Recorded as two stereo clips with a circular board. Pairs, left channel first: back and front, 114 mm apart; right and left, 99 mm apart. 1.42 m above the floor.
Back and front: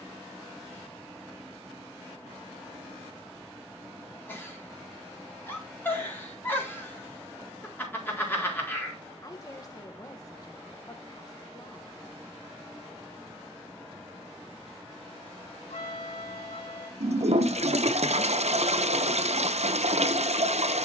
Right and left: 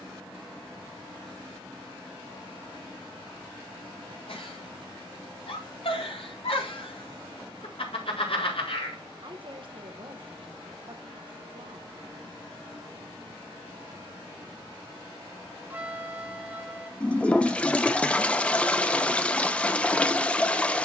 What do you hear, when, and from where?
4.3 s a giggle: 110° right, 4.5 m
9.2 s a woman speaking: 120° left, 1.2 m
15.7 s a flute: 160° left, 1.8 m
17.0 s a toilet flushing: 10° right, 0.8 m